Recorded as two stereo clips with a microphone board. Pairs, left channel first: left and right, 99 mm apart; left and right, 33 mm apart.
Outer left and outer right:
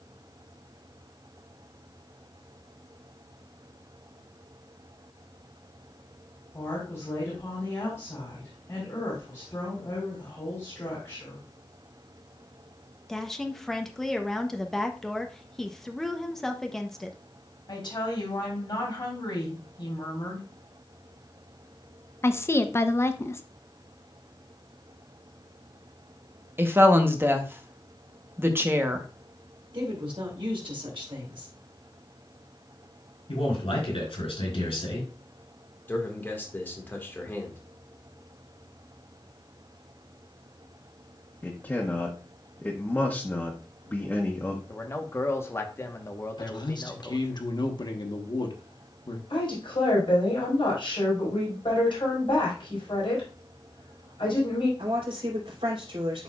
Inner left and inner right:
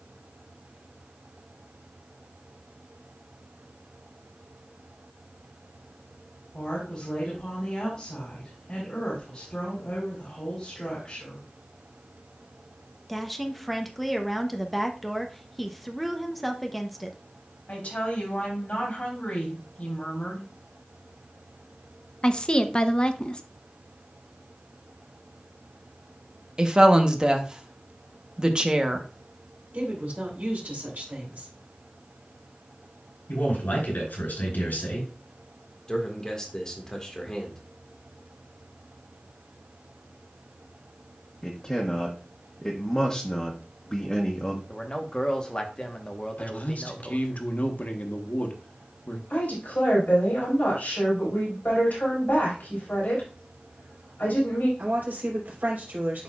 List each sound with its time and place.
6.5 s a woman speaking: 35° left (ahead or behind), 4 m
13.1 s a woman speaking: 5° left (ahead or behind), 0.8 m
17.7 s a woman speaking: 50° left (ahead or behind), 3 m
22.2 s a woman speaking: 30° left (ahead or behind), 0.7 m
26.6 s a woman speaking: 25° right (ahead or behind), 0.9 m
29.7 s a woman speaking: 65° right (ahead or behind), 3 m
33.3 s a man speaking: 85° left, 4 m
35.9 s a man speaking: 20° left (ahead or behind), 1.7 m
41.4 s a man speaking: 15° left (ahead or behind), 0.9 m
44.7 s a man speaking: 25° left (ahead or behind), 1.1 m
46.4 s a man speaking: 50° left (ahead or behind), 1.0 m
49.3 s a woman speaking: 65° left (ahead or behind), 4.5 m
54.8 s a woman speaking: 80° right, 3.5 m